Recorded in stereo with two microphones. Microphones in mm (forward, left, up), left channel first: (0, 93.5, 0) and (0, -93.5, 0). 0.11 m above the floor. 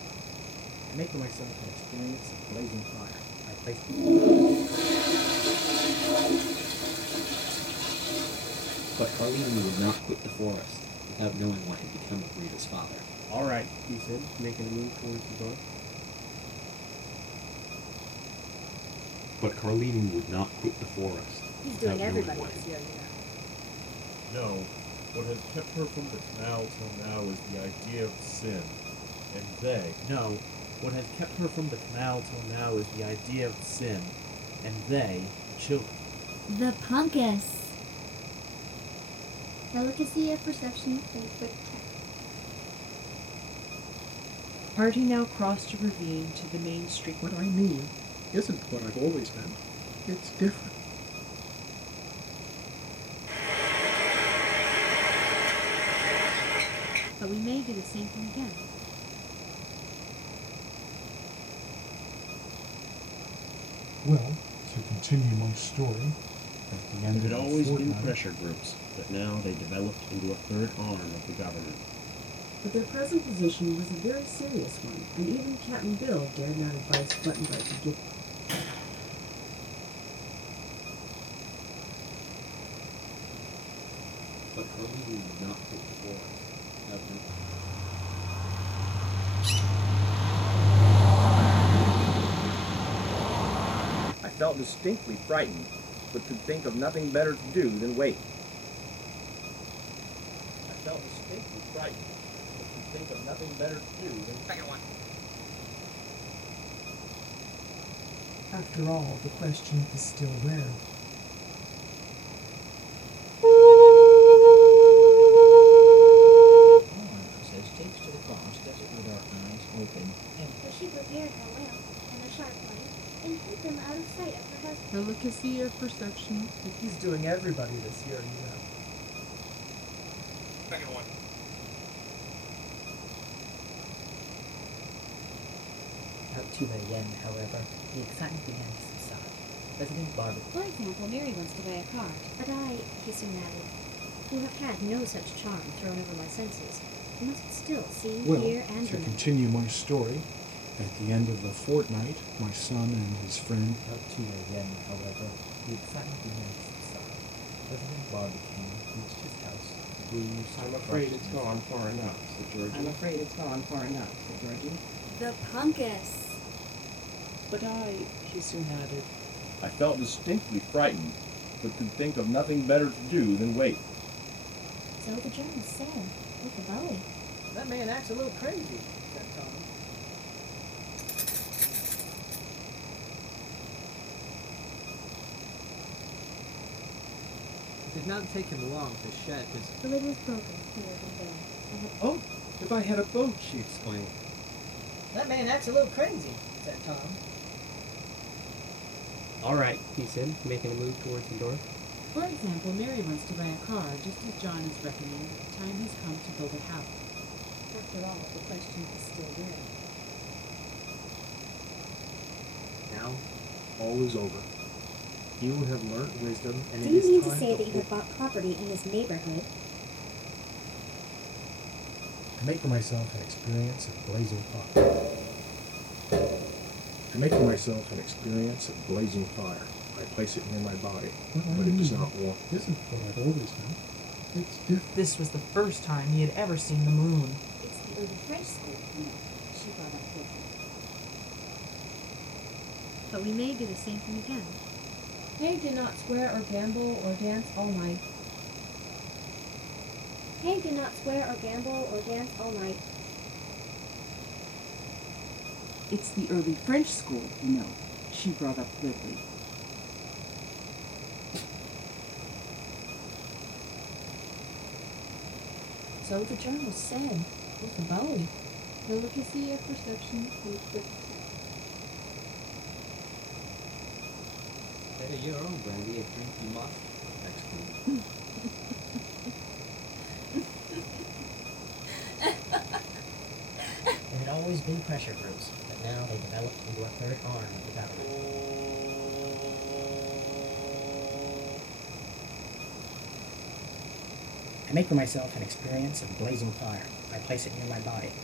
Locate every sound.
0.9 s a man speaking: 45° right (ahead or behind), 2 m; by 3.8 s 15° left (ahead or behind), 1.9 m
3.9 s a toilet flushing: 65° right (ahead or behind), 3.5 m
9.0 s a man speaking: 40° right (ahead or behind), 2 m
13.3 s a man speaking: 15° right (ahead or behind), 2 m
19.4 s a man speaking: 5° left (ahead or behind), 2 m
21.6 s a woman speaking: 20° left (ahead or behind), 1.5 m
24.3 s a man speaking: 50° right (ahead or behind), 3 m
30.0 s a man speaking: 60° right (ahead or behind), 2.5 m
36.5 s a woman speaking: 20° right (ahead or behind), 1.5 m
39.7 s a woman speaking: 60° right (ahead or behind), 3.5 m
44.8 s a woman speaking: 10° right (ahead or behind), 1.7 m
47.2 s a man speaking: centre (ahead or behind), 1.4 m
53.3 s frying: 15° right (ahead or behind), 1.3 m
57.2 s a woman speaking: centre (ahead or behind), 1.3 m
64.0 s a man speaking: 55° right (ahead or behind), 3.5 m
67.1 s a man speaking: 35° left (ahead or behind), 1.6 m
72.6 s a woman speaking: 30° right (ahead or behind), 1.6 m
76.9 s a dropped coin: 60° right (ahead or behind), 1.5 m
78.5 s a gunshot: 40° right (ahead or behind), 3 m
84.5 s a man speaking: 35° right (ahead or behind), 1.5 m
87.3 s a bird: centre (ahead or behind), 0.6 m
94.2 s a man speaking: 15° right (ahead or behind), 1.3 m
100.7 s a man speaking: 55° right (ahead or behind), 3.5 m
104.5 s a man speaking: 15° right (ahead or behind), 1.4 m
108.5 s a woman speaking: 20° left (ahead or behind), 2 m
113.4 s a flute: 20° right (ahead or behind), 0.5 m
116.9 s a man speaking: 55° right (ahead or behind), 3 m
120.6 s a woman speaking: 45° right (ahead or behind), 3 m
124.9 s a woman speaking: centre (ahead or behind), 1.2 m
126.8 s a woman speaking: 15° left (ahead or behind), 2 m
130.7 s a man speaking: 10° right (ahead or behind), 2.5 m
136.3 s a man speaking: 55° right (ahead or behind), 3 m
140.5 s a woman speaking: 35° right (ahead or behind), 1.6 m
142.4 s a woman speaking: 55° right (ahead or behind), 2 m
148.2 s a man speaking: 50° right (ahead or behind), 2 m
153.8 s a man speaking: 30° right (ahead or behind), 2.5 m
160.6 s a woman speaking: 50° right (ahead or behind), 2.5 m
162.7 s a woman speaking: 20° right (ahead or behind), 2 m
165.1 s a woman speaking: 15° left (ahead or behind), 2.0 m
167.5 s a woman speaking: 50° right (ahead or behind), 2.5 m
169.6 s a man speaking: 35° left (ahead or behind), 1.5 m
175.0 s a woman speaking: 35° right (ahead or behind), 2.5 m
177.5 s a man speaking: 20° right (ahead or behind), 1.7 m
181.0 s keys jangling: 5° left (ahead or behind), 1.0 m
187.9 s a man speaking: 20° right (ahead or behind), 1.1 m
189.8 s a woman speaking: 15° left (ahead or behind), 1.1 m
192.0 s a man speaking: 25° left (ahead or behind), 1.8 m
195.1 s a man speaking: 65° right (ahead or behind), 3.5 m
199.4 s a man speaking: 40° right (ahead or behind), 1.5 m
202.2 s a woman speaking: 25° right (ahead or behind), 1.3 m
207.7 s a woman speaking: 60° right (ahead or behind), 3 m
212.9 s a man speaking: 25° right (ahead or behind), 1.4 m
216.8 s a woman speaking: 30° right (ahead or behind), 1.8 m
222.4 s a man speaking: 25° left (ahead or behind), 1.9 m
224.8 s tapping: 70° right (ahead or behind), 3 m
227.1 s a man speaking: 35° right (ahead or behind), 1.4 m
231.3 s a man speaking: 55° right (ahead or behind), 3.5 m
235.0 s a woman speaking: 20° left (ahead or behind), 1.8 m
237.6 s a woman speaking: 55° right (ahead or behind), 3 m
243.1 s a woman speaking: 5° right (ahead or behind), 1.0 m
245.4 s a woman speaking: 65° right (ahead or behind), 3.5 m
250.4 s a woman speaking: 35° right (ahead or behind), 2 m
255.9 s a woman speaking: 10° left (ahead or behind), 1.3 m
261.3 s a snare drum: 60° right (ahead or behind), 3 m
266.0 s a woman speaking: 65° right (ahead or behind), 3.5 m
268.9 s a woman speaking: 35° right (ahead or behind), 2.5 m
275.0 s a man speaking: 30° right (ahead or behind), 1.6 m
277.9 s a giggle: 55° right (ahead or behind), 1.6 m
284.1 s a man speaking: 60° right (ahead or behind), 3.5 m
288.0 s singing: 65° right (ahead or behind), 3.5 m
294.7 s a man speaking: 50° right (ahead or behind), 2.5 m